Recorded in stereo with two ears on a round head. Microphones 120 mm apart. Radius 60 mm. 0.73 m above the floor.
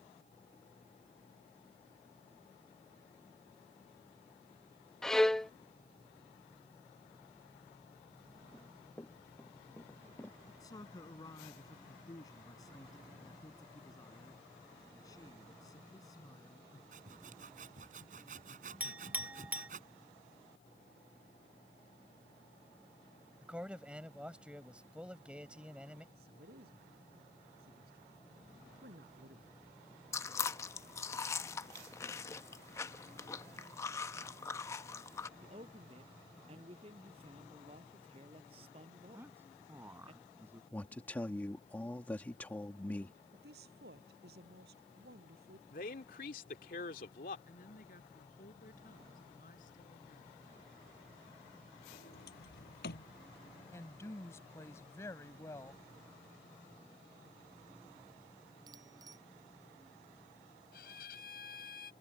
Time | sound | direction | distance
5.0 | a violin | 5° left (ahead or behind) | ?
8.5 | running footsteps | 15° left (ahead or behind) | ?
10.4 | a man speaking | 25° left (ahead or behind) | ?
16.9 | sawing | 65° right (ahead or behind) | ?
18.8 | a clink | 10° right (ahead or behind) | ?
23.4 | a man speaking | 10° right (ahead or behind) | ?
26.1 | a man speaking | 85° right | ?
30.1 | chewing | 20° left (ahead or behind) | ?
35.4 | a woman speaking | 40° right (ahead or behind) | ?
39.1 | a man speaking | 15° right (ahead or behind) | ?
40.7 | a man speaking | 15° left (ahead or behind) | ?
43.3 | a woman speaking | 85° right | ?
45.7 | a man speaking | 65° left (ahead or behind) | ?
47.5 | a woman speaking | 60° left (ahead or behind) | ?
51.9 | a sliding door | 85° left | ?
53.7 | a woman speaking | 20° left (ahead or behind) | ?
58.7 | a bicycle bell | 25° right (ahead or behind) | ?
60.7 | a violin | 75° left (ahead or behind) | ?